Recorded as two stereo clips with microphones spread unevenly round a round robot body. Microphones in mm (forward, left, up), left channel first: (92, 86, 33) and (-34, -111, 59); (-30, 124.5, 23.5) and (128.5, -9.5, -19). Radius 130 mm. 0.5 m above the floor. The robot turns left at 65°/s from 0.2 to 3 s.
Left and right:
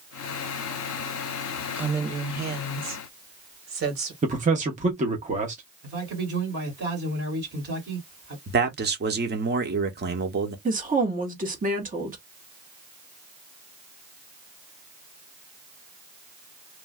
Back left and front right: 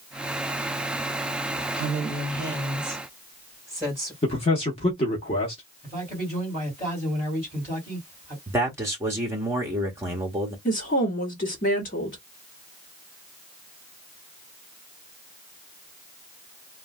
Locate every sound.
1.8 s a woman speaking: 30° right, 1.8 m; by 4.1 s 110° right, 1.8 m
4.2 s a man speaking: 160° right, 0.9 m
5.8 s a man speaking: 140° right, 2.5 m
8.5 s a man speaking: 100° right, 1.0 m
10.7 s a woman speaking: 165° right, 1.4 m